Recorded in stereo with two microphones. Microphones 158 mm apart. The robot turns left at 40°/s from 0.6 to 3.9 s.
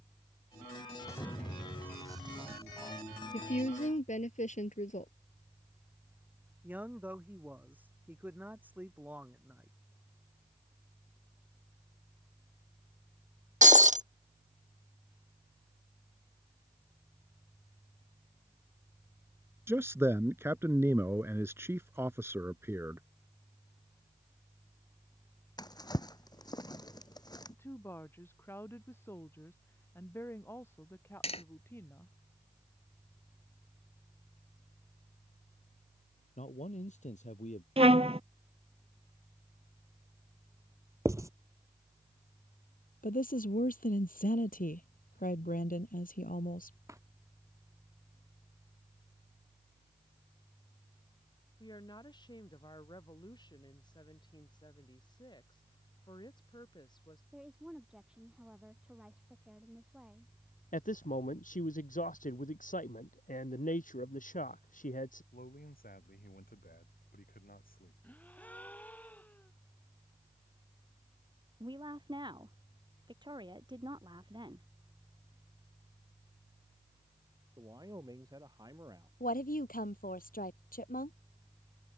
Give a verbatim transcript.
Diffusing beneficent results. Young though he was, he could not sleep long at night. Just then Captain Nemo and his chief officer appeared. Two barges crowded with soldiers and bearing also the Captain Rutina. Not one instance have we obtained. But this is worse than insanity, cried Brandon as he almost... We are not ashamed of our revolution in seventeen seventy-six, for its purpose was... There is one objection, however, to rice prepared in this way. At this moment she was exhausted with excitement and the nature of the shock she had... Slowly and sadly he went to bed, but he could not sleep. We laugh now. Victoria did not laugh then. The Wyomings had a high morale. What have you come for, Striped Chipmunk?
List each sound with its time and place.
1.0 s an explosion: 20° left; by 3.4 s 75° right
3.3 s a woman speaking: 45° left (ahead or behind); by 5.1 s 50° left (ahead or behind)
6.6 s a man speaking: 10° right (ahead or behind)
13.6 s breaking glass: 50° right (ahead or behind)
19.7 s a man speaking: 15° right (ahead or behind)
25.6 s a drawer: 25° left (ahead or behind)
27.5 s a woman speaking: 15° left (ahead or behind)
31.2 s tapping: 40° left (ahead or behind)
36.4 s a man speaking: 50° left (ahead or behind)
37.8 s a trumpet: 40° right (ahead or behind)
41.0 s writing: 20° right (ahead or behind)
43.0 s a woman speaking: 60° left (ahead or behind)
46.9 s crumpling: 20° right (ahead or behind)
51.6 s a woman speaking: 25° left (ahead or behind)
57.3 s a woman speaking: 5° right (ahead or behind)
60.7 s a man speaking: 55° left (ahead or behind)
65.3 s a man speaking: 65° left (ahead or behind)
68.0 s a gasp: 10° left (ahead or behind)
71.6 s a woman speaking: 30° right (ahead or behind)
77.6 s a man speaking: 25° right (ahead or behind)
79.2 s a woman speaking: 65° left (ahead or behind)